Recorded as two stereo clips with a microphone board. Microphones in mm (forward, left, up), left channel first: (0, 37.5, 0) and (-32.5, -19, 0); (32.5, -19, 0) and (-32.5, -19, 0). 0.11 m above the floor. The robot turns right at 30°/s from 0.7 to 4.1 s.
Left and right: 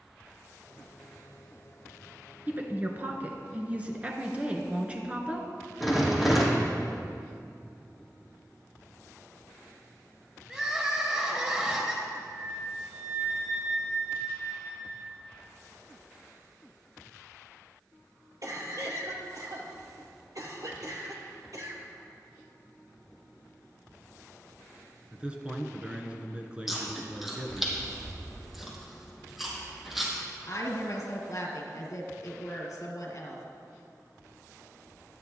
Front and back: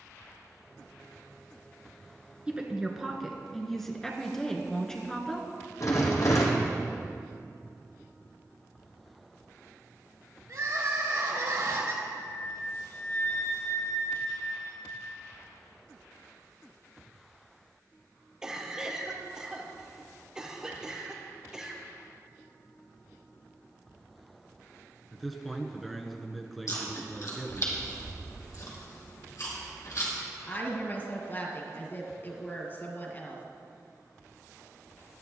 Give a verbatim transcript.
Keep it in your pocket and use it every day, won't you, Papa? At this point, the bearings of the mid-glacier display are given. I hear myself laughing as if it were someone else.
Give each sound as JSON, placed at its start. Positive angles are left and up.
{"t": 2.5, "sound": "a woman speaking", "azimuth_deg": -120, "distance_m": 1.4}
{"t": 5.8, "sound": "a rattle", "azimuth_deg": -30, "distance_m": 2.0}
{"t": 10.5, "sound": "crying", "azimuth_deg": 170, "distance_m": 2.5}
{"t": 12.0, "sound": "a flute", "azimuth_deg": -50, "distance_m": 2.5}
{"t": 18.4, "sound": "a cough", "azimuth_deg": -100, "distance_m": 2.5}
{"t": 25.1, "sound": "a man speaking", "azimuth_deg": -85, "distance_m": 1.2}
{"t": 26.7, "sound": "chewing", "azimuth_deg": -35, "distance_m": 2.5}
{"t": 30.5, "sound": "a woman speaking", "azimuth_deg": 50, "distance_m": 2.0}